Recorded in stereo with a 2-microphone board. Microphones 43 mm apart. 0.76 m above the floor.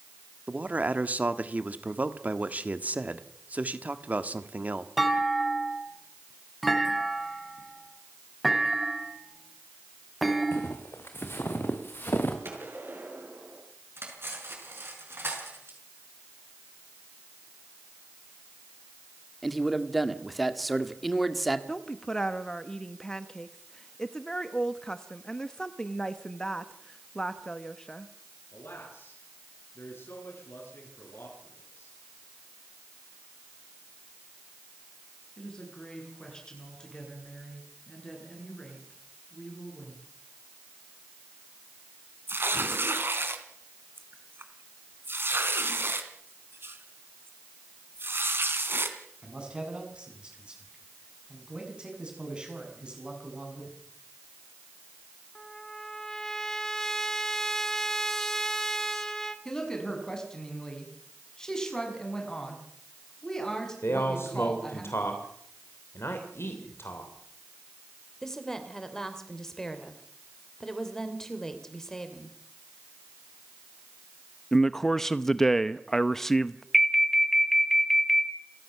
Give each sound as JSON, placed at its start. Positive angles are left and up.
{"t": 0.5, "sound": "a man speaking", "side_deg": -35, "distance_m": 1.4}
{"t": 5.0, "sound": "a clunk", "side_deg": 0, "distance_m": 3.0}
{"t": 10.5, "sound": "footsteps", "side_deg": 70, "distance_m": 3.0}
{"t": 12.4, "sound": "a gunshot", "side_deg": -65, "distance_m": 6.5}
{"t": 14.0, "sound": "cutlery clinking", "side_deg": -65, "distance_m": 6.0}
{"t": 19.4, "sound": "a man speaking", "side_deg": 0, "distance_m": 1.6}
{"t": 21.7, "sound": "a woman speaking", "side_deg": 15, "distance_m": 1.1}
{"t": 28.5, "sound": "a man speaking", "side_deg": 80, "distance_m": 9.0}
{"t": 35.4, "sound": "a woman speaking", "side_deg": 20, "distance_m": 8.5}
{"t": 42.3, "sound": "tearing paper", "side_deg": -60, "distance_m": 2.5}
{"t": 49.2, "sound": "a man speaking", "side_deg": -25, "distance_m": 7.5}
{"t": 55.4, "sound": "a trumpet", "side_deg": 10, "distance_m": 2.0}
{"t": 59.5, "sound": "a woman speaking", "side_deg": 15, "distance_m": 6.0}
{"t": 63.8, "sound": "a man speaking", "side_deg": 75, "distance_m": 3.0}
{"t": 68.2, "sound": "a woman speaking", "side_deg": 10, "distance_m": 3.0}
{"t": 74.5, "sound": "a man speaking", "side_deg": 10, "distance_m": 0.6}
{"t": 76.7, "sound": "an alarm", "side_deg": -5, "distance_m": 2.5}